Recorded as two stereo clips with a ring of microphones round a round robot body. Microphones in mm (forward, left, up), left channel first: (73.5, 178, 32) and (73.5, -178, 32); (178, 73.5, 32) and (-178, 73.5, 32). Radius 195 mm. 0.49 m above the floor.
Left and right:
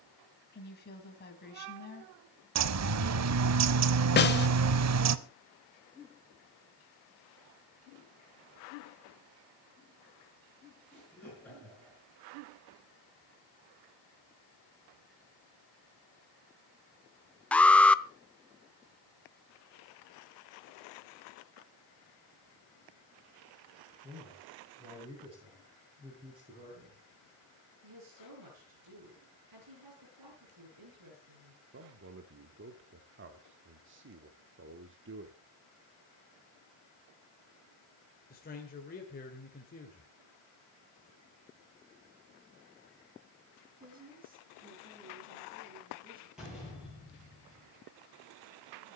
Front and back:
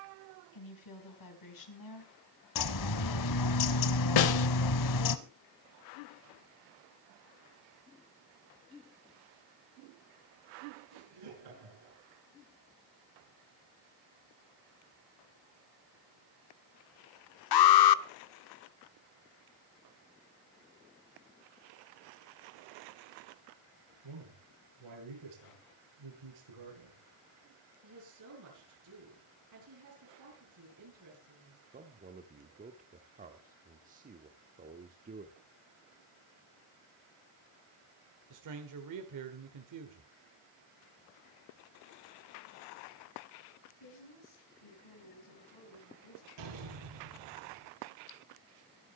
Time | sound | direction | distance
0.5 | a woman speaking | 30° left | 4.5 m
2.5 | a bird | 45° right | 0.7 m
4.2 | a snare drum | 25° left | 0.9 m
10.9 | laughter | 175° left | 8 m
17.5 | an alarm | 5° left | 0.7 m
24.0 | a man speaking | 165° right | 10 m
27.8 | a woman speaking | 130° right | 8 m
31.7 | a man speaking | 125° right | 1.1 m
38.3 | a man speaking | 155° left | 1.8 m
43.8 | a woman speaking | 25° right | 5.5 m
46.4 | a door slam | straight behind | 7 m